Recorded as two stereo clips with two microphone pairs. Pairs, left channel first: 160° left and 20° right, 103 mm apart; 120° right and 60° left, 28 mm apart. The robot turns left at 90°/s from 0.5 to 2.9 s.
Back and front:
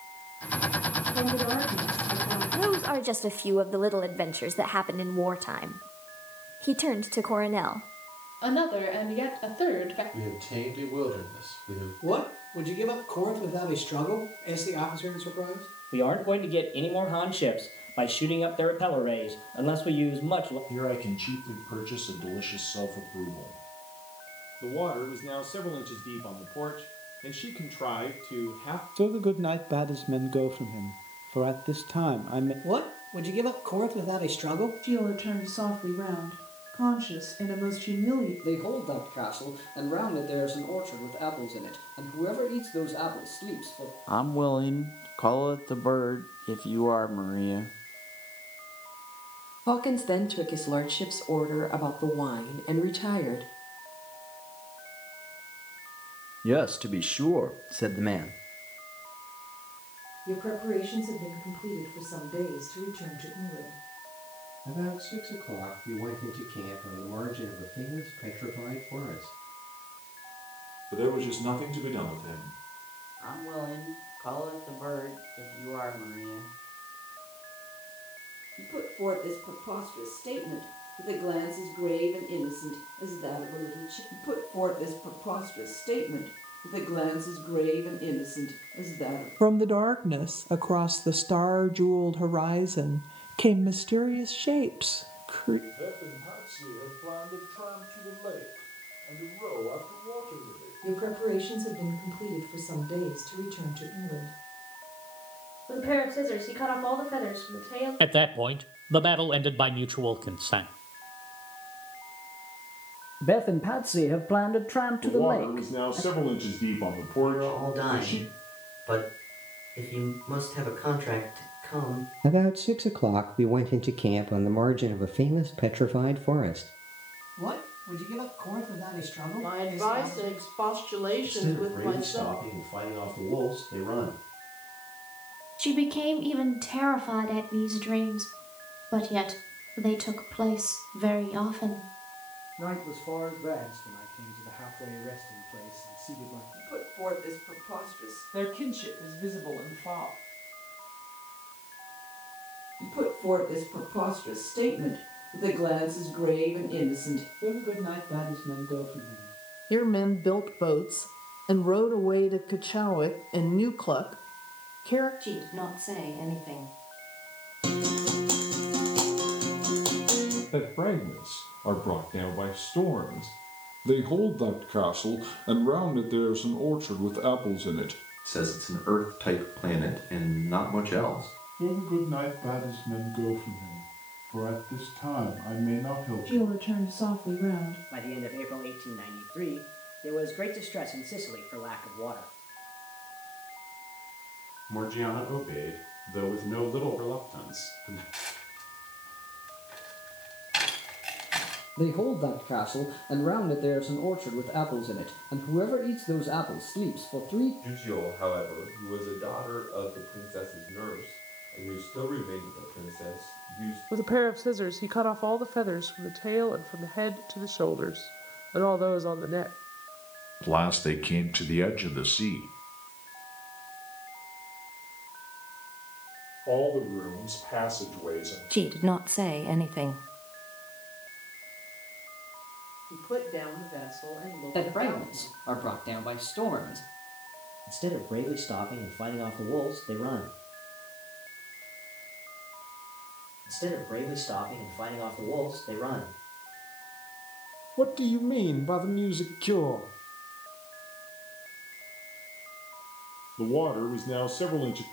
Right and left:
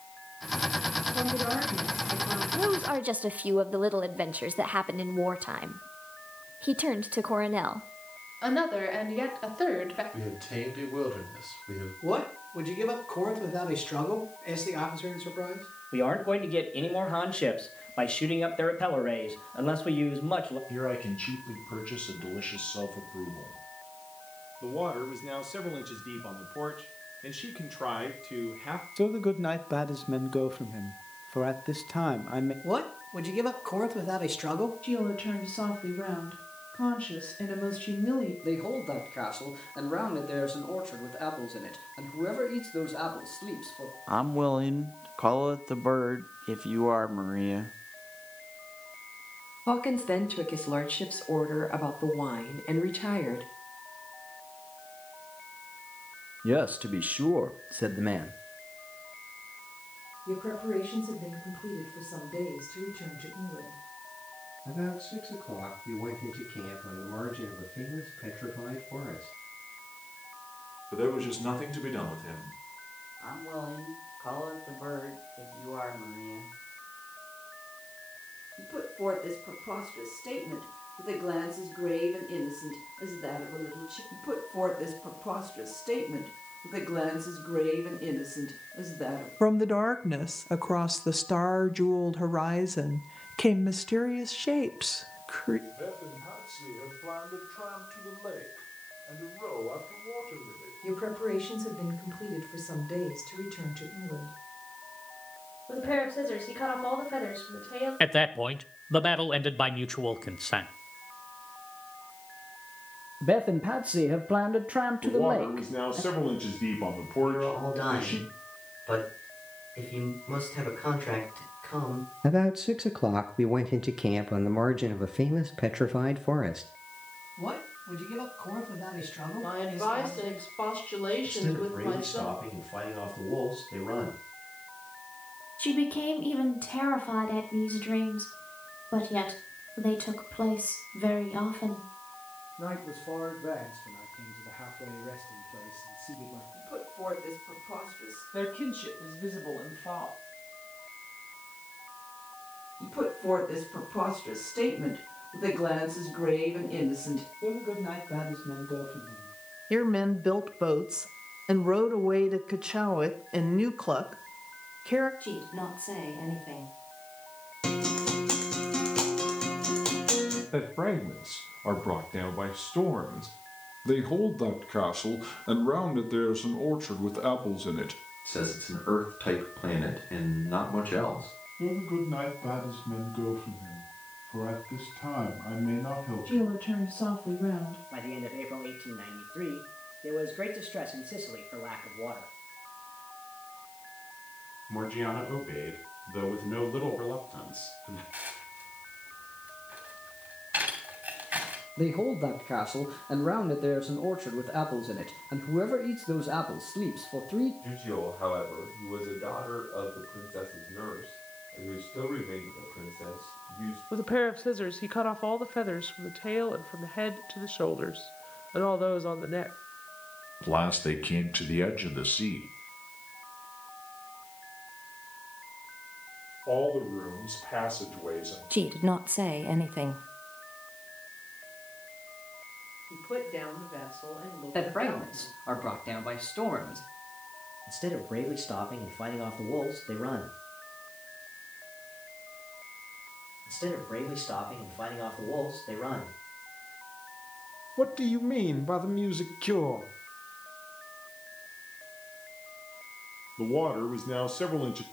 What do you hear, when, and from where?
1.1 s a woman speaking: 60° left, 7.5 m; by 2.4 s 55° right, 7.5 m
2.5 s a woman speaking: 75° left, 0.7 m; by 7.9 s 40° left, 0.7 m
8.4 s a woman speaking: 160° left, 2.5 m
10.1 s a man speaking: 45° right, 6 m
12.0 s a man speaking: straight behind, 3.5 m
15.9 s a man speaking: 175° right, 1.9 m
20.7 s a man speaking: 165° right, 3.5 m
24.6 s a man speaking: 140° left, 1.6 m
29.0 s a man speaking: 35° right, 0.9 m
32.6 s a man speaking: 25° right, 1.8 m
34.8 s a woman speaking: 80° right, 3.5 m
38.4 s a man speaking: 175° left, 3 m
44.1 s a man speaking: 120° left, 0.6 m
49.7 s a woman speaking: 155° right, 2 m
56.4 s a man speaking: 55° left, 1.1 m
60.3 s a woman speaking: 115° right, 3.5 m
64.7 s a man speaking: 70° right, 6.5 m
70.9 s a man speaking: 40° right, 3.5 m
73.2 s a man speaking: 120° right, 4.5 m
78.6 s a woman speaking: 30° right, 2.5 m
84.1 s a woman speaking: 155° left, 2.5 m
89.4 s a woman speaking: 35° right, 0.8 m
95.7 s a man speaking: 45° right, 6.5 m
100.8 s a woman speaking: 55° right, 4 m
105.7 s a woman speaking: 125° right, 4.5 m
108.0 s a man speaking: 50° right, 0.7 m
113.2 s a man speaking: 90° left, 0.8 m
115.0 s a man speaking: 165° right, 2.0 m
117.2 s a man speaking: 90° right, 9 m
122.2 s a man speaking: 15° right, 0.7 m
127.4 s a man speaking: 80° right, 8 m
129.4 s a woman speaking: 90° right, 3.5 m
131.2 s a man speaking: 60° right, 6 m
135.6 s a woman speaking: 100° right, 2.5 m
142.6 s a man speaking: 120° right, 2.5 m
146.5 s a woman speaking: 110° right, 6.5 m
148.3 s a woman speaking: 90° right, 8 m
152.8 s a woman speaking: 60° right, 4 m
157.4 s a man speaking: 65° right, 5.5 m
159.7 s a woman speaking: 120° left, 1.1 m
165.2 s a woman speaking: 95° right, 3.5 m
167.6 s a guitar: 55° right, 2.5 m
170.5 s a man speaking: 150° left, 1.5 m
173.8 s a man speaking: 45° right, 1.6 m
178.2 s a man speaking: 130° right, 3.5 m
181.6 s a man speaking: 90° right, 9 m
186.2 s a woman speaking: 125° right, 5 m
187.9 s a man speaking: 80° left, 2.5 m
194.7 s a man speaking: 150° right, 5 m
198.1 s dishes clattering: 65° left, 2.5 m
201.8 s a man speaking: 140° left, 1.3 m
207.6 s a man speaking: 105° right, 7 m
213.9 s a woman speaking: 75° right, 0.8 m
220.4 s a man speaking: 125° right, 1.5 m
226.5 s a man speaking: 140° right, 5.5 m
228.5 s a woman speaking: 50° left, 0.9 m
232.9 s a woman speaking: 145° right, 4.5 m
234.5 s a man speaking: 170° right, 2.5 m
237.7 s a man speaking: 40° right, 1.8 m
243.5 s a man speaking: 70° right, 7.5 m
247.8 s a man speaking: 170° right, 1.4 m
253.4 s a man speaking: 175° left, 1.1 m